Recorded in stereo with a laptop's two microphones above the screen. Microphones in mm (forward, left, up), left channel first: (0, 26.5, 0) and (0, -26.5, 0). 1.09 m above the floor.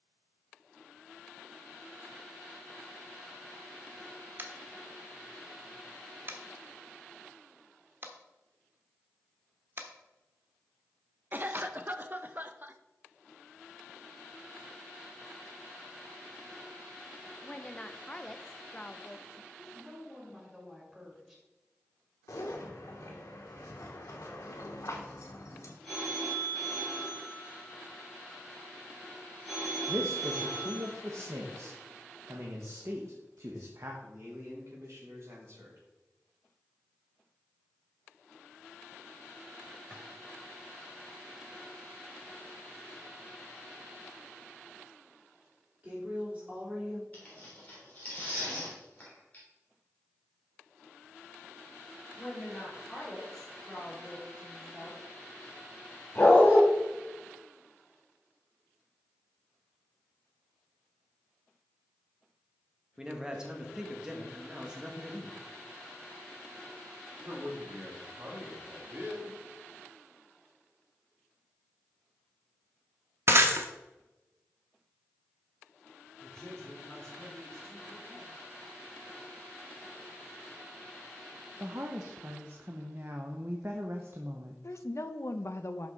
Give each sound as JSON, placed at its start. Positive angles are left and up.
{"t": 4.4, "sound": "tapping", "side_deg": -40, "distance_m": 1.0}
{"t": 11.3, "sound": "a cough", "side_deg": -35, "distance_m": 0.5}
{"t": 17.4, "sound": "a woman speaking", "side_deg": 20, "distance_m": 0.5}
{"t": 19.5, "sound": "a woman speaking", "side_deg": 0, "distance_m": 4.0}
{"t": 22.3, "sound": "a zipper", "side_deg": 75, "distance_m": 1.7}
{"t": 25.8, "sound": "a phone ringing", "side_deg": 10, "distance_m": 5.0}
{"t": 29.9, "sound": "a man speaking", "side_deg": -65, "distance_m": 1.2}
{"t": 34.0, "sound": "a man speaking", "side_deg": -60, "distance_m": 4.5}
{"t": 39.9, "sound": "a splash", "side_deg": 0, "distance_m": 4.0}
{"t": 45.8, "sound": "a woman speaking", "side_deg": -25, "distance_m": 3.5}
{"t": 47.1, "sound": "tearing paper", "side_deg": 35, "distance_m": 3.0}
{"t": 52.1, "sound": "a woman speaking", "side_deg": 10, "distance_m": 3.0}
{"t": 56.1, "sound": "a dog barking", "side_deg": 35, "distance_m": 2.0}
{"t": 63.0, "sound": "a man speaking", "side_deg": -15, "distance_m": 1.9}
{"t": 67.2, "sound": "a man speaking", "side_deg": -45, "distance_m": 2.0}
{"t": 73.3, "sound": "breaking glass", "side_deg": -50, "distance_m": 1.0}
{"t": 76.2, "sound": "a man speaking", "side_deg": 15, "distance_m": 3.5}
{"t": 81.6, "sound": "a woman speaking", "side_deg": -50, "distance_m": 0.7}
{"t": 84.6, "sound": "a woman speaking", "side_deg": 55, "distance_m": 0.9}